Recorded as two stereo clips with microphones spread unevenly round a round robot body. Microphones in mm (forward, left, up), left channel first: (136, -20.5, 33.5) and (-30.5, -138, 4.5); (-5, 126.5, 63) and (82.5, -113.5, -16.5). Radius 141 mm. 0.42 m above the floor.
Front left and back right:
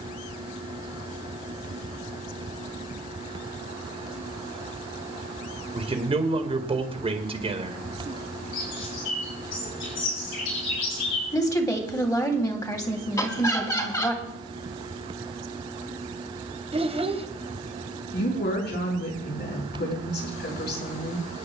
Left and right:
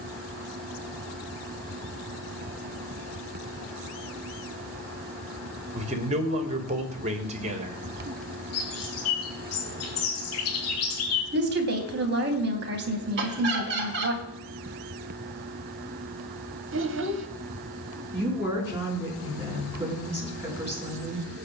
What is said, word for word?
We can no longer both reign together. Mister Bate put a large mail Carson needs and took it to the door. Mm-hmm. You were John Whitney then, put in Missus Pepper slowly.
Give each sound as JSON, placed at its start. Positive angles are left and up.
{"t": 5.7, "sound": "a man speaking", "azimuth_deg": -100, "distance_m": 1.9}
{"t": 8.5, "sound": "a bird", "azimuth_deg": 80, "distance_m": 4.0}
{"t": 11.3, "sound": "a woman speaking", "azimuth_deg": -40, "distance_m": 3.0}
{"t": 13.2, "sound": "laughter", "azimuth_deg": -35, "distance_m": 4.0}
{"t": 16.7, "sound": "a child speaking", "azimuth_deg": -90, "distance_m": 1.7}
{"t": 18.1, "sound": "a woman speaking", "azimuth_deg": 5, "distance_m": 5.0}